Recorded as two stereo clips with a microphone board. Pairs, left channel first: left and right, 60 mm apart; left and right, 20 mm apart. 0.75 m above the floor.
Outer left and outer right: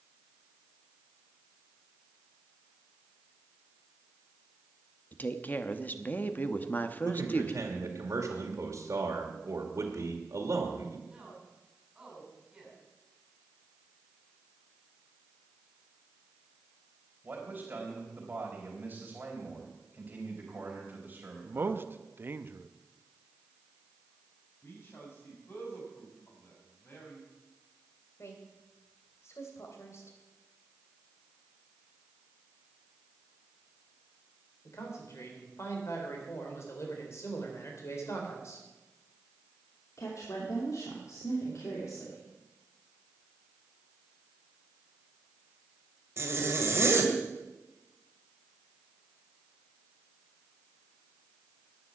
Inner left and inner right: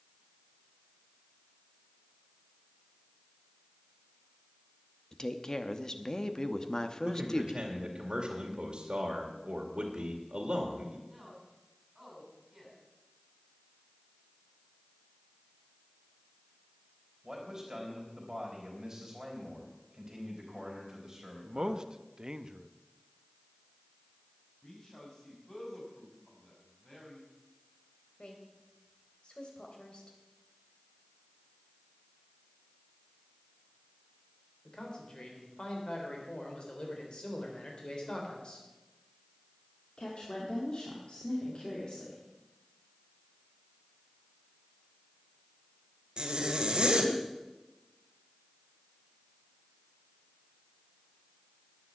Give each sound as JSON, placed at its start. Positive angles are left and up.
{"t": 5.1, "sound": "a woman speaking", "side_deg": 30, "distance_m": 0.9}
{"t": 7.0, "sound": "a man speaking", "side_deg": -60, "distance_m": 2.0}
{"t": 11.1, "sound": "a woman speaking", "side_deg": -10, "distance_m": 7.0}
{"t": 17.2, "sound": "a man speaking", "side_deg": -35, "distance_m": 4.0}
{"t": 21.4, "sound": "a man speaking", "side_deg": -40, "distance_m": 0.7}
{"t": 24.6, "sound": "a man speaking", "side_deg": 40, "distance_m": 5.0}
{"t": 28.2, "sound": "a woman speaking", "side_deg": 50, "distance_m": 3.0}
{"t": 34.6, "sound": "a man speaking", "side_deg": 55, "distance_m": 3.5}
{"t": 40.0, "sound": "a woman speaking", "side_deg": 60, "distance_m": 2.5}
{"t": 46.2, "sound": "a zipper", "side_deg": -45, "distance_m": 1.7}